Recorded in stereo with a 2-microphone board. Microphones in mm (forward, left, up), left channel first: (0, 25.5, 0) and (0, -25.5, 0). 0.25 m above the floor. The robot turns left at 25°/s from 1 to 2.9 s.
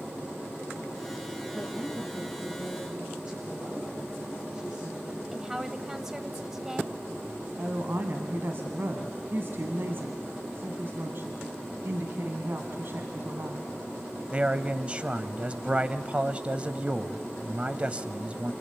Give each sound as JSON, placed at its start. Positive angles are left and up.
{"t": 1.5, "sound": "a woman speaking", "azimuth_deg": 10, "distance_m": 4.5}
{"t": 5.3, "sound": "a woman speaking", "side_deg": -10, "distance_m": 1.2}
{"t": 7.6, "sound": "a woman speaking", "side_deg": -50, "distance_m": 1.6}
{"t": 14.3, "sound": "a man speaking", "side_deg": -25, "distance_m": 1.0}